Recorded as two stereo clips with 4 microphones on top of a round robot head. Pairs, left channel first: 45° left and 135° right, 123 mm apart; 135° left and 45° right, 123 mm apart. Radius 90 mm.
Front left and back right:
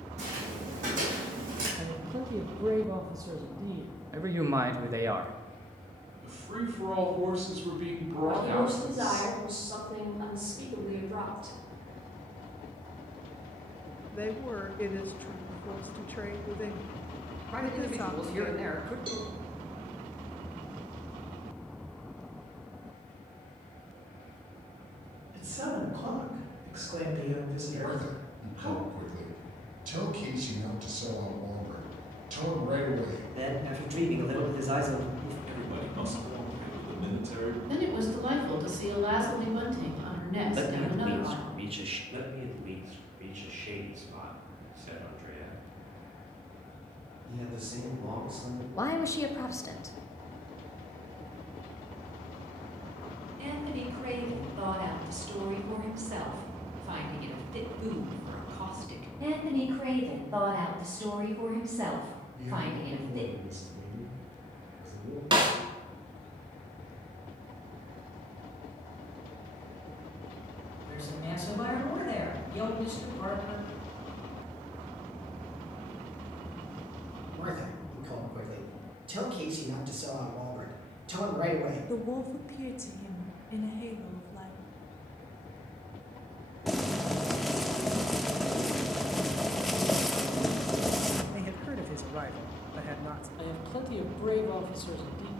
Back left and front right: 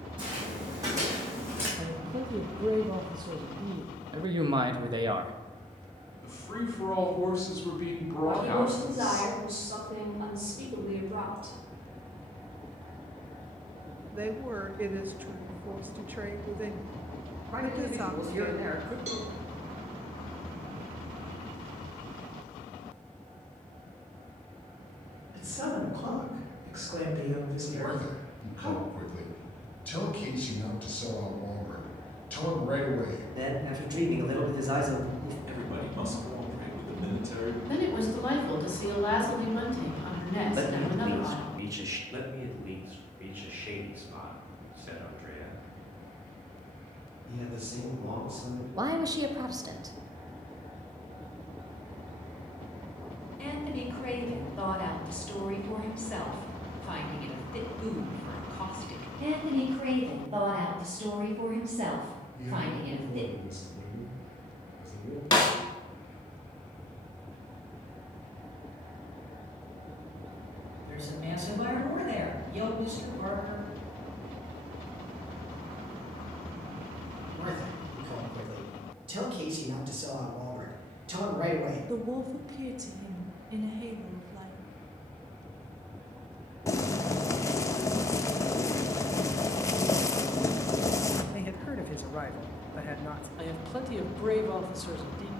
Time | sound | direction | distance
0.2 | footsteps | 100° right | 3 m
1.8 | a man speaking | 85° right | 0.6 m
4.1 | a man speaking | 80° right | 0.7 m
6.2 | a woman speaking | 160° right | 2.0 m
8.2 | a woman speaking | 95° right | 3.5 m
14.1 | a woman speaking | straight ahead | 0.6 m
17.5 | a man speaking | 50° right | 1.0 m
19.1 | a cowbell | 80° right | 1.4 m
25.3 | a woman speaking | 110° right | 2.5 m
27.7 | a man speaking | 150° right | 2.5 m
33.4 | a man speaking | 105° right | 1.7 m
35.5 | a man speaking | 110° right | 2.5 m
37.7 | a woman speaking | 155° right | 2.5 m
40.5 | a man speaking | 105° right | 1.3 m
42.1 | a man speaking | 125° right | 2.5 m
47.3 | a man speaking | 85° right | 3 m
48.8 | a woman speaking | 5° right | 0.8 m
53.4 | a woman speaking | 145° right | 2 m
59.2 | a woman speaking | 75° right | 1.4 m
62.4 | a man speaking | 155° right | 3 m
65.3 | a snare drum | 170° right | 1.8 m
70.8 | a man speaking | 25° right | 3 m
77.3 | a man speaking | 90° right | 2.5 m
81.9 | a woman speaking | 10° right | 1.2 m
86.7 | boiling | 135° left | 0.6 m
91.3 | a man speaking | 175° right | 0.5 m
93.4 | a man speaking | 40° left | 0.9 m